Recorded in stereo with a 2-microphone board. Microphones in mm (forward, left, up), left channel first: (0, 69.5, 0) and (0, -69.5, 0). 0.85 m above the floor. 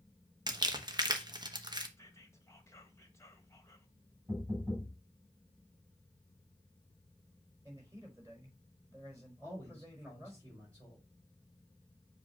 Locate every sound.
0.5 s crumpling: 30° right (ahead or behind), 1.0 m
2.0 s whispering: 20° left (ahead or behind), 1.1 m
4.3 s knocking: 10° right (ahead or behind), 3.5 m
7.7 s a man speaking: 25° right (ahead or behind), 5 m
9.4 s a man speaking: 20° right (ahead or behind), 4.5 m